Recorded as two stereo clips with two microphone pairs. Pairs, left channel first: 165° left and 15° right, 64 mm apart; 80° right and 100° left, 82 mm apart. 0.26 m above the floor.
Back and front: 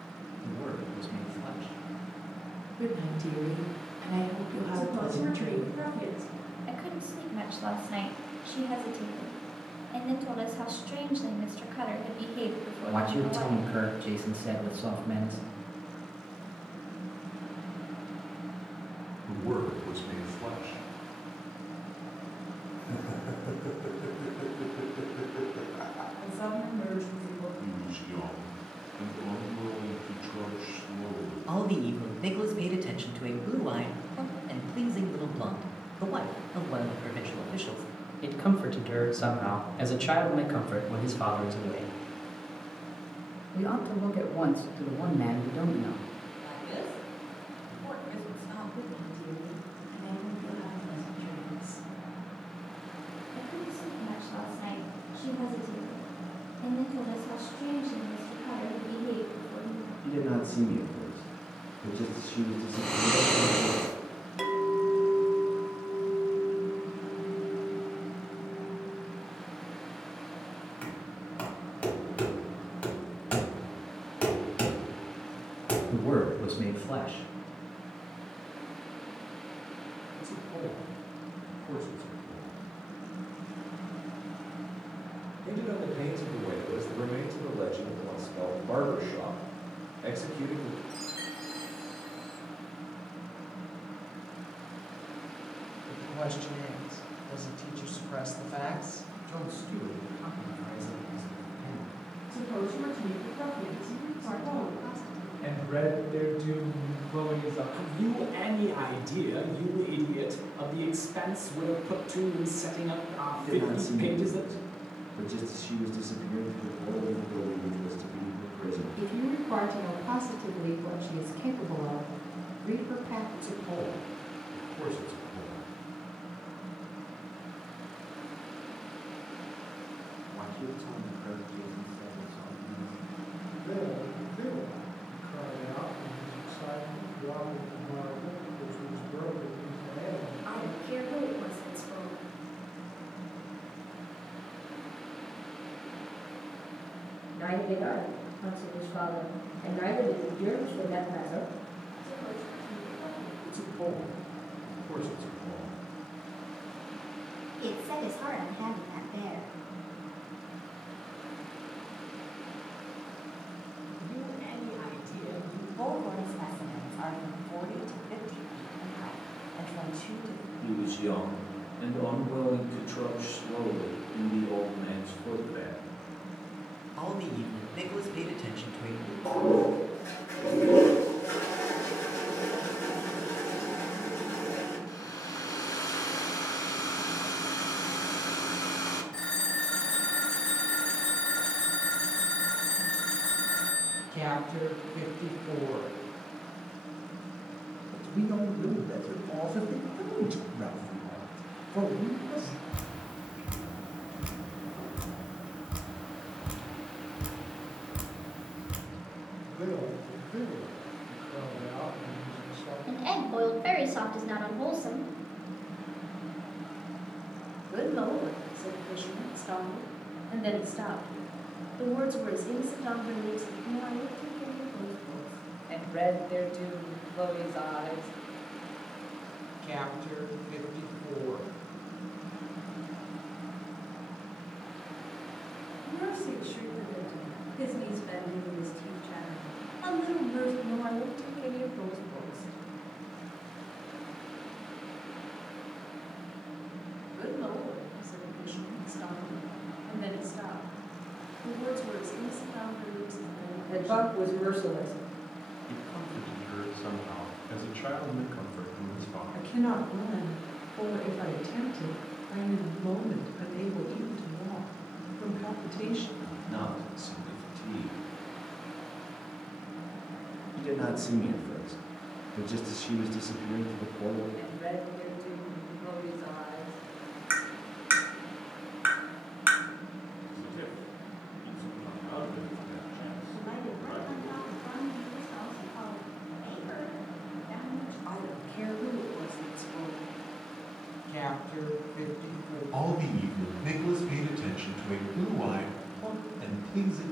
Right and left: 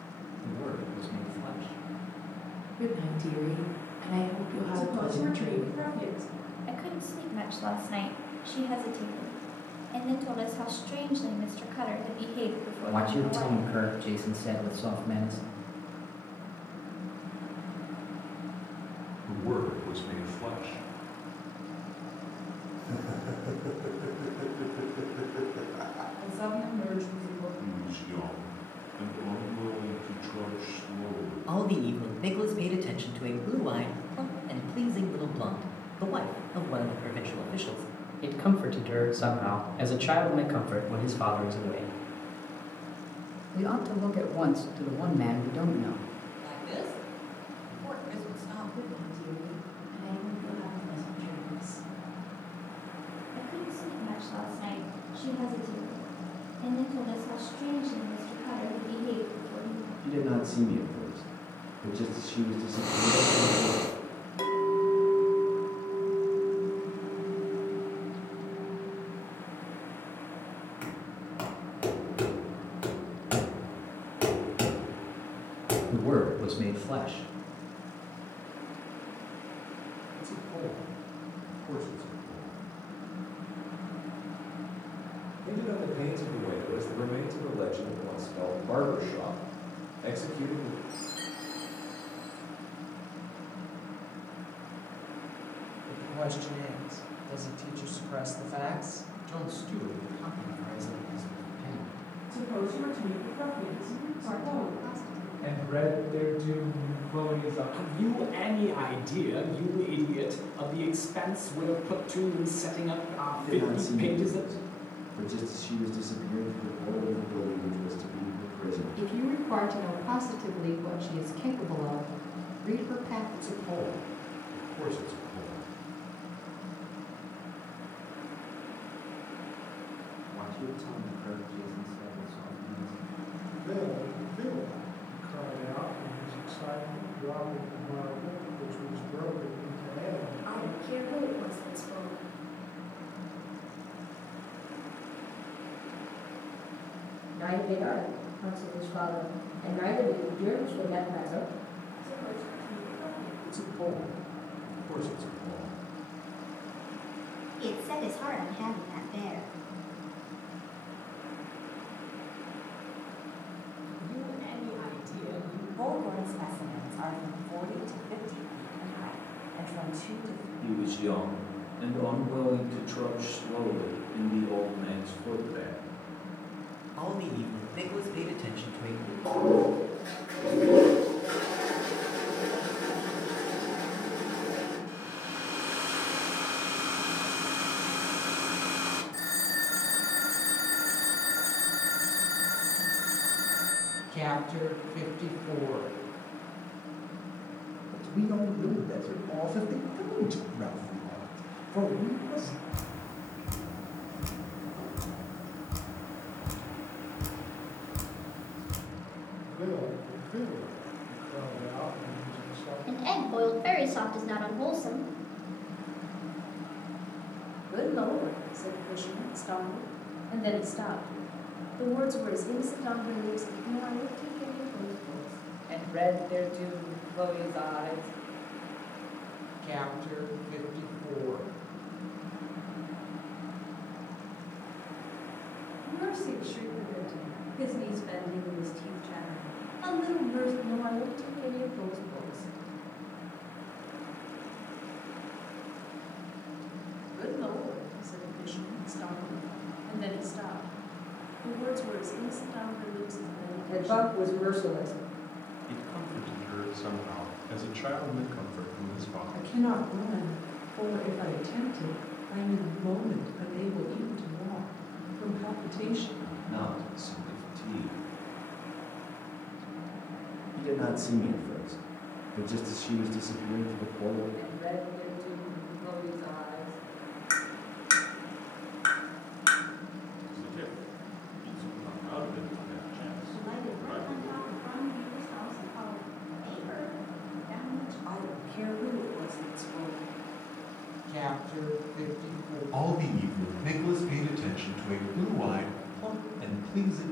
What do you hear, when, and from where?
0.4 s a man speaking: 85° right, 1.3 m
2.8 s a woman speaking: 20° right, 2 m
4.7 s a woman speaking: 15° right, 1.9 m
6.7 s a woman speaking: 40° right, 1.0 m
12.9 s a man speaking: 35° right, 1.2 m
19.3 s a man speaking: 5° right, 1.9 m
22.8 s laughter: 140° left, 1.1 m
26.1 s a woman speaking: 175° left, 2 m
27.6 s a man speaking: 45° left, 1.9 m
31.5 s a man speaking: 40° right, 0.9 m
38.2 s a man speaking: 120° right, 1.2 m
43.5 s a man speaking: 160° right, 1.1 m
46.4 s a man speaking: 175° right, 1.7 m
48.8 s a woman speaking: 130° right, 3 m
53.4 s a woman speaking: 150° right, 3.5 m
60.0 s a man speaking: 155° left, 1.0 m
62.7 s snoring: 110° right, 1.4 m
64.4 s a clink: 95° right, 0.8 m
70.8 s knocking: 135° right, 1.5 m
75.9 s a man speaking: 160° left, 1.0 m
80.2 s a man speaking: 25° right, 3 m
85.4 s a man speaking: 30° right, 3 m
90.9 s a chime: 50° right, 2.5 m
95.9 s a woman speaking: 110° left, 1.1 m
99.3 s a man speaking: 20° left, 1.9 m
102.3 s a woman speaking: 125° right, 1.5 m
103.7 s a woman speaking: 90° left, 1.4 m
105.4 s a woman speaking: 115° right, 2 m
107.7 s a man speaking: 5° right, 1.9 m
113.4 s a man speaking: 35° right, 1.4 m
119.0 s a woman speaking: 25° left, 2 m
123.3 s a man speaking: 40° left, 1.3 m
130.3 s a man speaking: 70° right, 1.6 m
133.5 s a man speaking: 165° right, 3 m
140.4 s a woman speaking: 70° right, 2.5 m
147.3 s a woman speaking: 135° right, 2.5 m
152.0 s a woman speaking: 175° right, 3.5 m
153.4 s a man speaking: 75° right, 2.0 m
157.6 s a woman speaking: 5° left, 2 m
163.9 s a man speaking: 120° right, 3 m
165.8 s a woman speaking: 100° left, 1.2 m
170.6 s a man speaking: 140° right, 2.5 m
177.0 s a man speaking: 55° left, 1.2 m
179.2 s a toilet flushing: 145° right, 2.5 m
184.9 s a hair dryer: 155° left, 0.7 m
189.1 s a phone ringing: 115° right, 0.8 m
194.1 s a woman speaking: 10° left, 2 m
197.9 s a man speaking: 25° right, 1.3 m
202.7 s dripping: 55° left, 0.9 m
209.4 s a man speaking: 60° right, 1.6 m
212.9 s a woman speaking: 30° right, 1.0 m
217.7 s a woman speaking: 65° right, 1.4 m
223.6 s a woman speaking: 155° right, 1.2 m
225.7 s a woman speaking: 100° left, 0.9 m
229.6 s a woman speaking: 45° left, 1.2 m
235.8 s a woman speaking: 145° right, 2 m
240.6 s a woman speaking: 90° right, 1.3 m
247.2 s a woman speaking: 20° left, 1.5 m
253.7 s a woman speaking: 50° right, 1.6 m
255.7 s a man speaking: 150° right, 1.2 m
259.3 s a woman speaking: 120° right, 1.8 m
266.2 s a man speaking: 110° right, 2 m
270.6 s a man speaking: 110° right, 1.2 m
274.4 s a woman speaking: 120° right, 2.5 m
277.3 s tapping: 65° right, 1.3 m
280.3 s a man speaking: 165° right, 2.5 m
283.3 s a woman speaking: 145° left, 1.1 m
288.1 s a woman speaking: 140° right, 1.7 m
291.1 s a woman speaking: 135° left, 1.3 m
292.7 s a man speaking: 40° left, 1.7 m